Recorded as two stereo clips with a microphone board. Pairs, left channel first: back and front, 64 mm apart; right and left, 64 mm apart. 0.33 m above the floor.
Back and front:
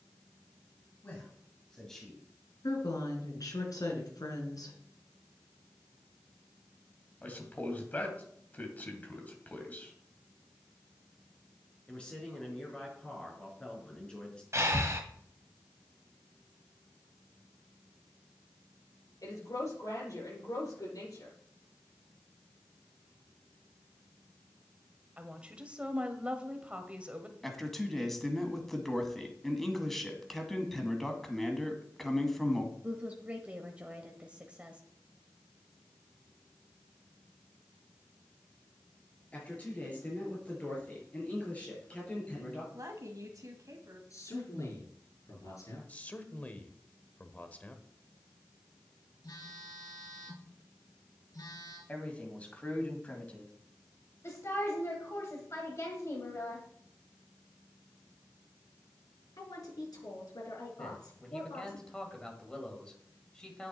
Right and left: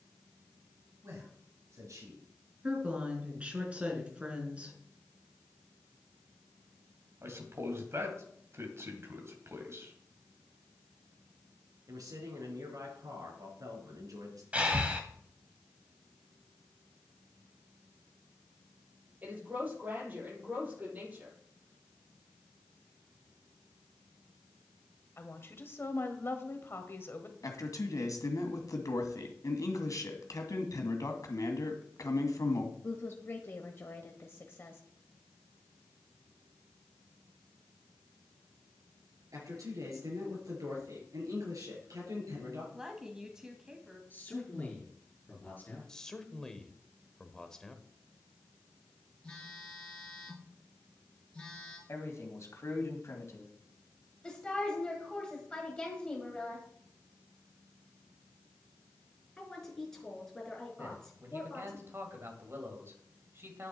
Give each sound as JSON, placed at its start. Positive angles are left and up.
{"t": 1.0, "sound": "a man speaking", "azimuth_deg": 120, "distance_m": 3.0}
{"t": 2.6, "sound": "a woman speaking", "azimuth_deg": 160, "distance_m": 3.0}
{"t": 7.2, "sound": "a man speaking", "azimuth_deg": 120, "distance_m": 2.0}
{"t": 11.9, "sound": "a man speaking", "azimuth_deg": 105, "distance_m": 4.5}
{"t": 14.5, "sound": "breathing", "azimuth_deg": 25, "distance_m": 1.8}
{"t": 19.2, "sound": "a woman speaking", "azimuth_deg": 150, "distance_m": 7.5}
{"t": 25.2, "sound": "a woman speaking", "azimuth_deg": -65, "distance_m": 1.6}
{"t": 27.4, "sound": "a man speaking", "azimuth_deg": -95, "distance_m": 2.0}
{"t": 32.8, "sound": "a woman speaking", "azimuth_deg": -65, "distance_m": 1.2}
{"t": 39.3, "sound": "a man speaking", "azimuth_deg": 110, "distance_m": 6.0}
{"t": 42.7, "sound": "a woman speaking", "azimuth_deg": 10, "distance_m": 2.5}
{"t": 44.1, "sound": "a man speaking", "azimuth_deg": -150, "distance_m": 6.5}
{"t": 45.9, "sound": "a man speaking", "azimuth_deg": -160, "distance_m": 1.1}
{"t": 49.2, "sound": "a phone buzzing", "azimuth_deg": -165, "distance_m": 3.0}
{"t": 51.9, "sound": "a man speaking", "azimuth_deg": -115, "distance_m": 2.5}
{"t": 54.2, "sound": "a woman speaking", "azimuth_deg": -160, "distance_m": 2.0}
{"t": 59.4, "sound": "a woman speaking", "azimuth_deg": -170, "distance_m": 4.0}
{"t": 60.8, "sound": "a man speaking", "azimuth_deg": 105, "distance_m": 2.0}